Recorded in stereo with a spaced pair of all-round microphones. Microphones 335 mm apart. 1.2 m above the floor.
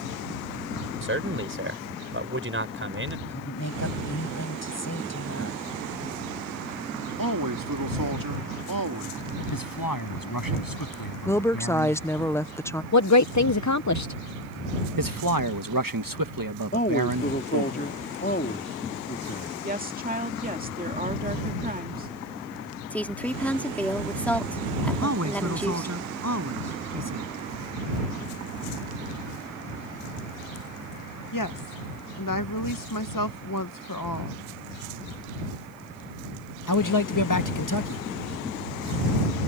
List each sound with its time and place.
1.0 s a man speaking: 35° right (ahead or behind)
3.3 s a woman speaking: 50° left (ahead or behind)
7.2 s a man speaking: 80° right
9.5 s a man speaking: 85° left
11.2 s a woman speaking: 10° left (ahead or behind)
12.9 s a woman speaking: 55° left (ahead or behind)
15.0 s a man speaking: 75° right (ahead or behind)
16.7 s a man speaking: 30° left (ahead or behind)
19.6 s a woman speaking: 25° right (ahead or behind)
22.9 s a woman speaking: 5° left (ahead or behind)
25.0 s a man speaking: 50° right (ahead or behind)
31.3 s a woman speaking: 75° left (ahead or behind)
36.7 s a man speaking: 65° left (ahead or behind)